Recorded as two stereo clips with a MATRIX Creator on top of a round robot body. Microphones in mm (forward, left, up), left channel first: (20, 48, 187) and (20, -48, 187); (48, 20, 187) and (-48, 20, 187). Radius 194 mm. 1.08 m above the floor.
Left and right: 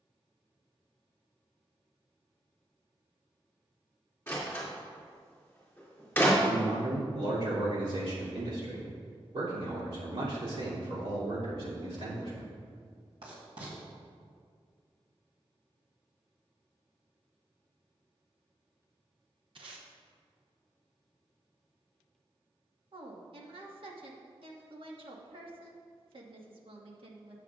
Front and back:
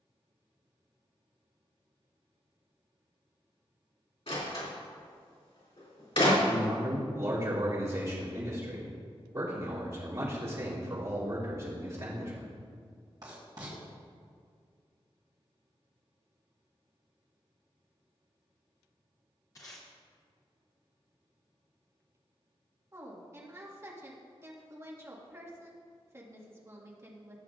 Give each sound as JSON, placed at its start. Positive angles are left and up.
{"t": 4.3, "sound": "a door slam", "azimuth_deg": 20, "distance_m": 3.0}
{"t": 6.4, "sound": "a man speaking", "azimuth_deg": -120, "distance_m": 3.0}
{"t": 13.2, "sound": "writing", "azimuth_deg": -130, "distance_m": 1.5}
{"t": 19.6, "sound": "tape being pulled", "azimuth_deg": -55, "distance_m": 0.8}
{"t": 22.9, "sound": "a woman speaking", "azimuth_deg": -115, "distance_m": 1.5}